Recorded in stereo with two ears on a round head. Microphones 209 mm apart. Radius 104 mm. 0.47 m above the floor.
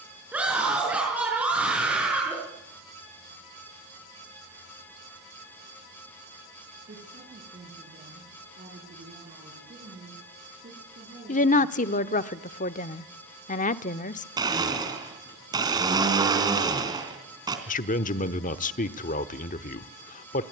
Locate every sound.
0.3 s a scream: 5° right (ahead or behind), 6.5 m
6.9 s a woman speaking: 35° right (ahead or behind), 6 m
11.3 s a woman speaking: 35° left (ahead or behind), 0.9 m
14.4 s a blender: 20° right (ahead or behind), 3 m
17.7 s a man speaking: 35° left (ahead or behind), 1.1 m